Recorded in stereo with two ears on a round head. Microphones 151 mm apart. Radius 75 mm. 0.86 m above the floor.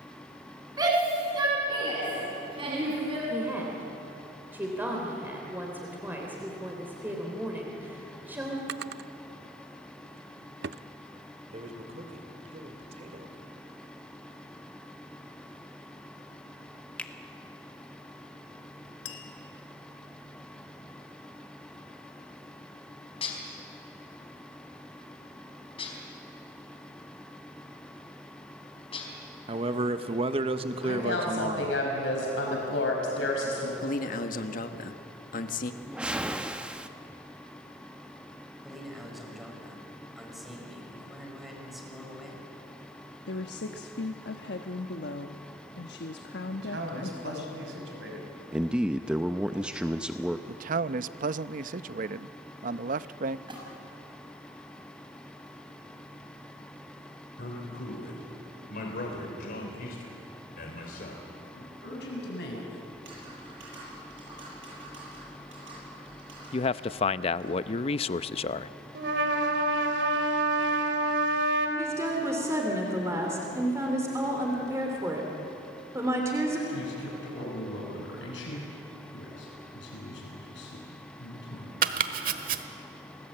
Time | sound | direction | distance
0.8 | a shout | 25° right (ahead or behind) | 7 m
3.3 | a woman speaking | 10° right (ahead or behind) | 3.5 m
8.7 | a drawer | 65° right (ahead or behind) | 0.6 m
11.5 | a man speaking | 40° right (ahead or behind) | 3 m
17.0 | a finger snap | 10° left (ahead or behind) | 1.3 m
19.1 | tapping | 75° left (ahead or behind) | 3 m
23.2 | dishes clattering | 35° left (ahead or behind) | 4.5 m
29.5 | a man speaking | 35° right (ahead or behind) | 1.0 m
30.8 | a woman speaking | 85° left | 4.5 m
33.8 | a man speaking | 55° left (ahead or behind) | 1.5 m
35.8 | a whoosh | 5° right (ahead or behind) | 1.0 m
38.6 | a man speaking | centre (ahead or behind) | 5.5 m
43.3 | a woman speaking | 70° left (ahead or behind) | 1.1 m
46.5 | a man speaking | 80° right | 6 m
48.5 | a man speaking | 5° right (ahead or behind) | 0.6 m
50.5 | a man speaking | 50° right (ahead or behind) | 0.6 m
53.5 | a splash | 30° right (ahead or behind) | 6 m
57.4 | a man speaking | 55° left (ahead or behind) | 4 m
61.5 | a man speaking | 70° left (ahead or behind) | 8.5 m
62.9 | typing on a keyboard | 80° right | 10 m
66.5 | a man speaking | 35° left (ahead or behind) | 0.5 m
69.0 | a trumpet | 75° right (ahead or behind) | 3 m
71.8 | a woman speaking | 15° right (ahead or behind) | 3.5 m
76.7 | a man speaking | 75° left (ahead or behind) | 9.5 m
81.8 | chopping | 55° right (ahead or behind) | 1.3 m